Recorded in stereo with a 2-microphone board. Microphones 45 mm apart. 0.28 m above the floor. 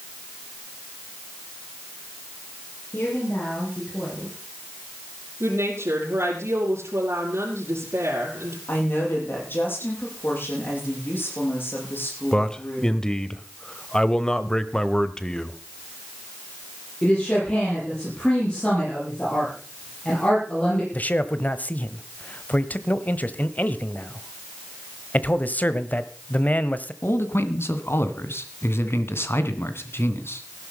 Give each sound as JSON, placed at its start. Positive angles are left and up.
{"t": 2.9, "sound": "a woman speaking", "side_deg": 50, "distance_m": 7.5}
{"t": 5.4, "sound": "a woman speaking", "side_deg": -75, "distance_m": 5.5}
{"t": 8.7, "sound": "a woman speaking", "side_deg": 50, "distance_m": 9.0}
{"t": 12.3, "sound": "a man speaking", "side_deg": 15, "distance_m": 1.1}
{"t": 17.0, "sound": "a woman speaking", "side_deg": 20, "distance_m": 8.0}
{"t": 20.9, "sound": "a man speaking", "side_deg": 35, "distance_m": 1.2}
{"t": 27.0, "sound": "a man speaking", "side_deg": 60, "distance_m": 2.0}